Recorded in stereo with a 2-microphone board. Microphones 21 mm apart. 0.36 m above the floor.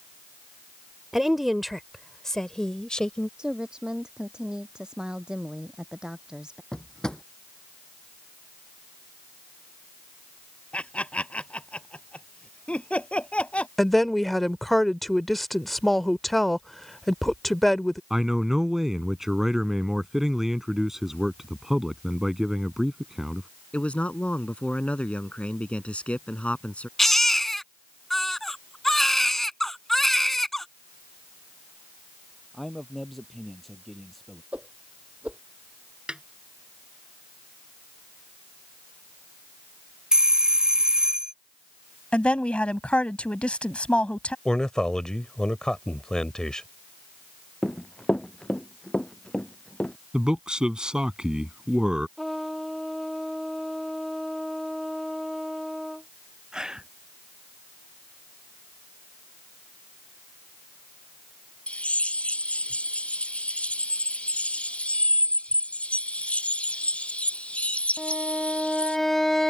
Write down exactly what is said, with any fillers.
An Indian trip, said he, shaking. Sir Richmond continued to smile dimly at the doctor's back. And then we had him carted to a distant small hotel and put to bed with... I know no way in which a writer may more fittingly introduce his work to the public than by giving a brief account of... It was not long before another young crane began to skip and hop and circle. I'm of Neb's opinion, said Gideon Spilett. And then we had him carted to a distant small hotel. Ornithology on a cotton plantation. The books of Saki were...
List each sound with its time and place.
1.1 s a woman speaking: 15° right (ahead or behind); by 3.3 s 45° left (ahead or behind)
3.4 s a woman speaking: 40° right (ahead or behind)
6.7 s a drawer: 30° left (ahead or behind)
10.7 s laughter: 65° left (ahead or behind)
13.8 s a woman speaking: 5° left (ahead or behind)
18.1 s a man speaking: 20° right (ahead or behind)
23.7 s a man speaking: 70° left (ahead or behind)
27.0 s a baby crying: 10° left (ahead or behind)
32.5 s a man speaking: 5° left (ahead or behind)
34.5 s a whoosh: 85° right
36.1 s a snare drum: 50° right (ahead or behind)
40.1 s a doorbell: 35° right (ahead or behind)
42.1 s a woman speaking: 60° left (ahead or behind)
44.5 s a man speaking: 35° left (ahead or behind)
47.6 s running footsteps: 25° left (ahead or behind); by 50.0 s 40° left (ahead or behind)
50.1 s a man speaking: 40° right (ahead or behind)
52.2 s a trumpet: centre (ahead or behind)
56.5 s a gasp: 35° right (ahead or behind)
61.7 s a drill: 70° left (ahead or behind)
68.0 s a violin: 15° left (ahead or behind)